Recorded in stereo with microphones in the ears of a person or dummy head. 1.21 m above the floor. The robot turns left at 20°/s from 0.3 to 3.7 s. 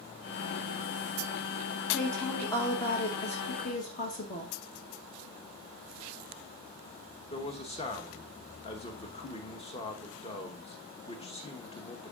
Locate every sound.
1.9 s a woman speaking: 175° left, 1.0 m; by 4.5 s 140° left, 1.0 m
7.3 s a man speaking: 30° left (ahead or behind), 1.1 m